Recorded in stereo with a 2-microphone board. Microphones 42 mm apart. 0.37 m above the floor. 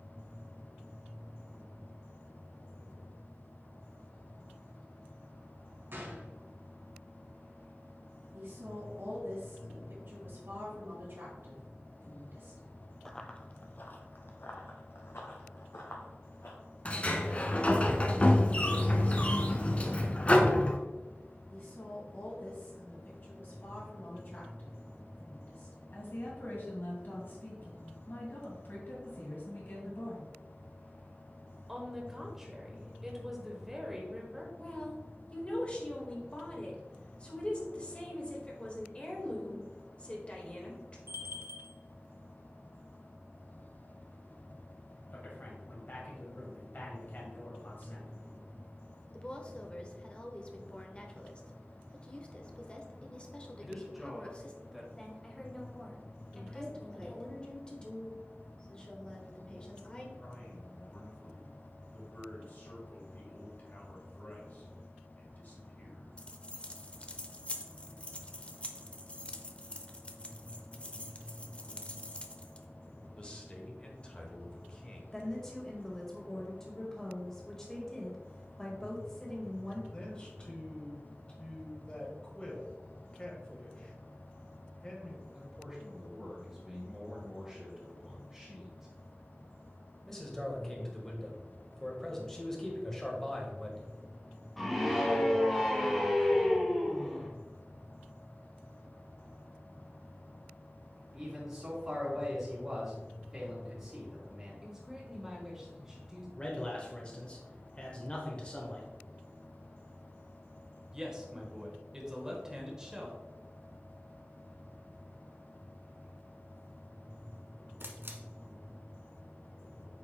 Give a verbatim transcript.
He saw all this, and the picture was far from unattractive from the distance. He saw all this, and the picture was far from unattractive from the distance. As the apparition left off speaking, my dog pricked up his ears and began to bark. On the contrary, it was the very reverse. Well, you know she only bought it, so it isn't the same as if it was an heirloom, said Diana. Doctor Frank went back into the room and banged the cabin door upon snapping. The Blood-Silvers had always been born naturalists, but Eustace possessed in a special degree the power of system. Then I heard no more. And presently I ordered you to do, said Chauvelin with impatience. I crying mournfully, the bird circled the old tower thrice and disappeared. The state and title of king. Then the two invalids were ordered to repose, which they did by both sitting in one. Thence to to that quill, catfish. Hand me a portion of the work is being more and more shifted upon machines. Missus Darling came to the window, for at present she was keeping a sharp eye on Wendy. Even so far away as he was, Phelan could see that the man. It's greatly my wish that we should do. Red glass, for instance, adds nothing to sunlight. Yes, my boy, it's a left-handed shell.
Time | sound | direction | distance
5.9 | a gunshot | 60° right (ahead or behind) | 1.2 m
8.3 | a woman speaking | 70° right (ahead or behind) | 3 m
13.1 | running footsteps | 15° left (ahead or behind) | 0.6 m
16.9 | a sliding door | 30° left (ahead or behind) | 0.7 m
21.5 | a woman speaking | 55° left (ahead or behind) | 2.5 m
25.9 | a woman speaking | 55° left (ahead or behind) | 2.5 m
31.7 | a woman speaking | 5° right (ahead or behind) | 1.1 m
34.6 | a woman speaking | 25° left (ahead or behind) | 1.6 m
41.1 | a bell | 75° right (ahead or behind) | 0.6 m
45.1 | a man speaking | 45° left (ahead or behind) | 1.6 m
49.1 | a woman speaking | 25° left (ahead or behind) | 0.9 m
53.6 | a woman speaking | 5° right (ahead or behind) | 1.7 m
55.0 | a woman speaking | 10° left (ahead or behind) | 1.7 m
56.3 | a woman speaking | 20° left (ahead or behind) | 1.2 m
60.2 | a man speaking | 45° left (ahead or behind) | 2 m
66.2 | keys jangling | 25° left (ahead or behind) | 0.6 m
73.2 | a man speaking | 25° left (ahead or behind) | 1.2 m
75.1 | a woman speaking | 10° left (ahead or behind) | 1.7 m
79.9 | a man speaking | 25° left (ahead or behind) | 1.6 m
85.3 | a man speaking | 5° right (ahead or behind) | 1.5 m
90.0 | a man speaking | 10° left (ahead or behind) | 1.6 m
94.6 | a scream | centre (ahead or behind) | 1.8 m
101.1 | a man speaking | 15° right (ahead or behind) | 3 m
104.6 | a woman speaking | 10° right (ahead or behind) | 1.3 m
106.4 | a man speaking | 25° left (ahead or behind) | 1.0 m
110.9 | a man speaking | 15° right (ahead or behind) | 1.4 m
117.8 | a camera shutter | 60° right (ahead or behind) | 1.0 m